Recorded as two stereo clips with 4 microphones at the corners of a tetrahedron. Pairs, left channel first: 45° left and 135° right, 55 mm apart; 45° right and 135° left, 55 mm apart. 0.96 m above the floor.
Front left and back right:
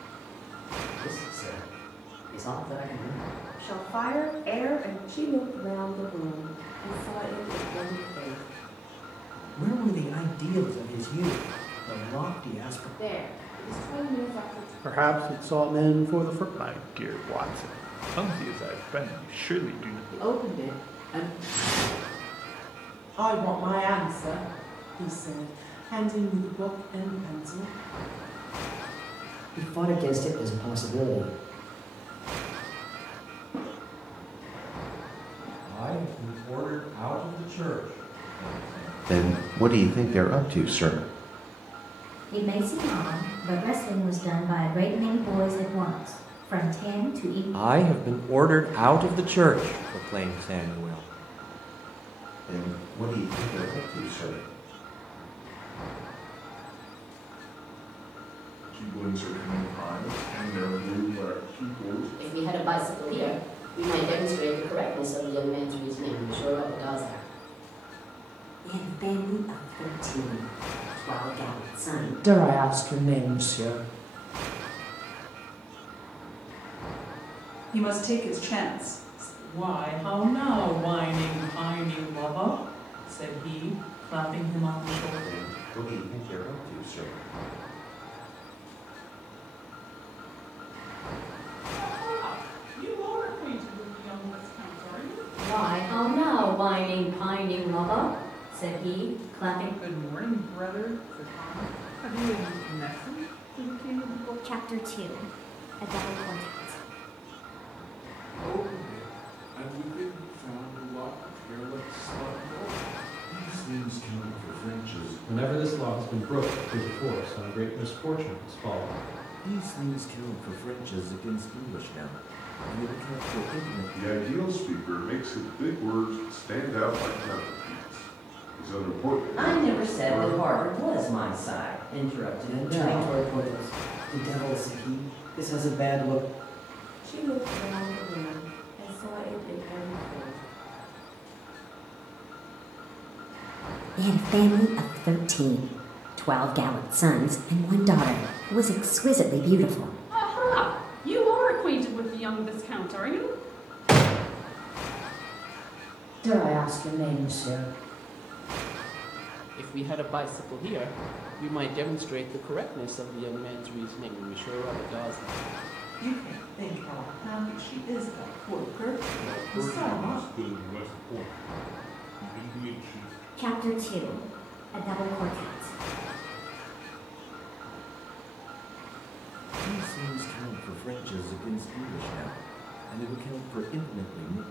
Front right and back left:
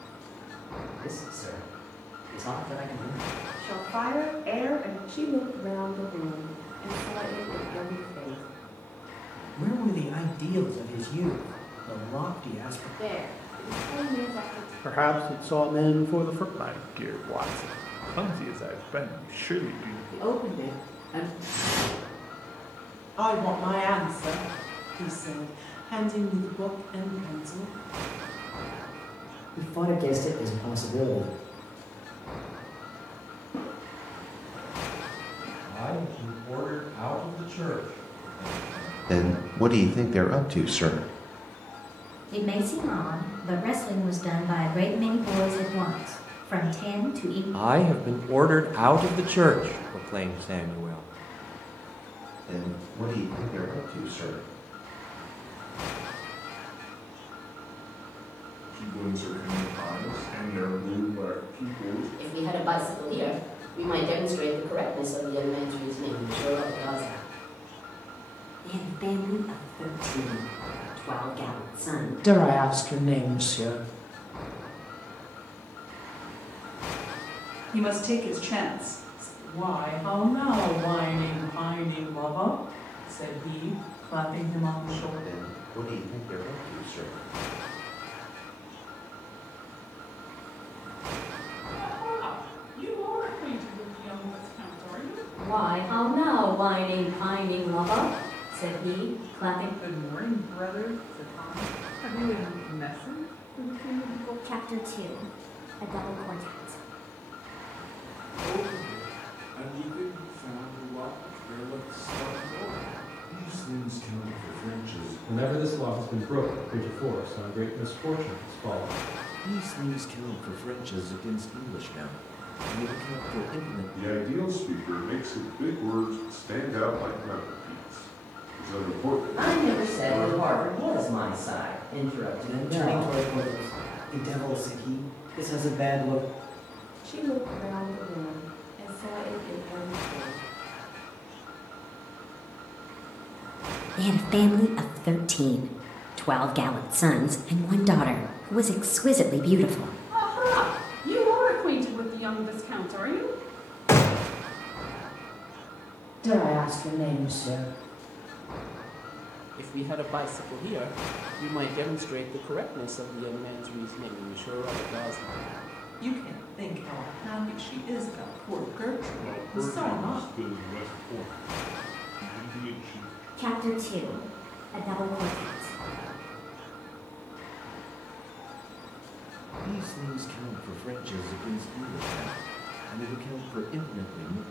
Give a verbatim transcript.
This is uh, it's odd that I can do. Show fire, air, and she looked around the room and saw it with every face. Where were the ideals of his youth? The lofty aspirations. There. Perhaps it sought men for the first time, Garrett Watson. Clumsy as I've been, you surely do. He opened it and... I want my answer, he said, handing me the book and pencil. He fought against it as a possibility. I have been ordered out of the church. Then what do you think they're up to, sir? It may seem odd, but wrestling was done by a great many boys at once, from ten to even... I have been ordered out of the church, proclaimed Samuel. Then what do you think they're up to, sir? People in certain times and their blue black peoples. If we had a bicycle here, we might demonstrate the correctness of the young man's reasoning to show up at Gaza. They had a family of thirteen. Twelve gallant sons. Dare I ask your name, monsieur? You must take his chance. Why, how now, whining, pining lover, said he, clapping him on the shoulder. What do you think they're up to, sir? Ah, you are acquainted with the young Viscount, are you? Why, how now, whining, pining lover, said he, clapping. Good morning, brother, said Tom. Have you a message to the king of the book? Chapter two, a double quartet. Oh, and you didn't found a lot of careless stuff. These things count for Frenches. Whenever this law has been broken, heretofore, some great misfortune has fallen. These things count for Frenches against Englishmen. You account for ignorant. The ideal speaker makes his big words stand out like nothing. I never said that Harvard was my side, interrupted and turning toward Porthos. The devil, said he, this has a bad look. She looked around the room and saw it in every face. They had a family of thirteen, twelve gallant sons, and one daughter who was exquisitely beautiful. Aha! You are acquainted with the young Viscount, are you? Dare I ask your name, monsieur? If we had a bicycle here, we might demonstrate the correctness of the young man's reasoning when we show her up at Gaza. You can't think how happy she is about poor Gertrude. The son good in West Point. Chapter two, a double quartet. These things count for Frenches against Englishmen, and they would count for infinitely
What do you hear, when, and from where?
1.0 s a man speaking: 105° left, 3.5 m; by 3.4 s 20° left, 2.5 m
3.6 s a woman speaking: 85° left, 2.5 m
5.1 s a woman speaking: 15° left, 1.8 m
9.6 s a man speaking: 5° left, 1.1 m
13.0 s a woman speaking: 35° left, 2.5 m
14.8 s a man speaking: 100° right, 0.8 m
16.6 s a man speaking: 160° left, 0.6 m
20.1 s a woman speaking: 50° right, 1.5 m
21.4 s dripping: 120° left, 3.5 m
23.2 s a woman speaking: 135° right, 2 m
29.6 s a man speaking: 35° right, 1.6 m
33.5 s footsteps: 90° right, 2 m; by 35.5 s 135° left, 1.6 m
35.6 s a man speaking: 130° right, 3 m
39.1 s a man speaking: 160° right, 0.6 m
42.3 s a woman speaking: 140° right, 1.8 m
47.5 s a man speaking: straight behind, 0.5 m
52.5 s a man speaking: 90° left, 3 m
58.7 s a man speaking: 105° left, 1.8 m
62.2 s a woman speaking: straight behind, 2.5 m
68.6 s a woman speaking: 20° left, 2 m
72.2 s a woman speaking: 120° right, 0.9 m
77.7 s a woman speaking: 80° left, 1.8 m
79.4 s a woman speaking: 55° right, 2 m
85.2 s a man speaking: 5° left, 1.7 m
91.7 s a woman speaking: 150° right, 3.5 m
95.3 s a woman speaking: 165° left, 3.5 m
99.8 s a woman speaking: 20° right, 1.3 m
104.4 s a woman speaking: 125° left, 1.1 m
108.3 s a woman speaking: 170° left, 1.9 m
113.3 s a man speaking: 95° left, 2 m
115.3 s a man speaking: 145° left, 3 m
119.4 s a man speaking: 45° left, 0.9 m
124.0 s a man speaking: 110° left, 1.8 m
129.4 s a woman speaking: 125° left, 2 m
132.5 s a man speaking: 85° left, 2 m
137.0 s a woman speaking: 150° right, 1.6 m
144.0 s a woman speaking: 135° right, 0.7 m
150.1 s a woman speaking: 115° left, 1.3 m
153.9 s a gunshot: 30° right, 0.6 m
156.2 s a woman speaking: 110° right, 2 m
159.6 s a woman speaking: 165° left, 0.6 m
166.0 s a woman speaking: 45° left, 1.8 m
169.2 s a man speaking: 125° right, 0.7 m
173.4 s a woman speaking: 100° left, 1.1 m
179.6 s a man speaking: 75° left, 0.7 m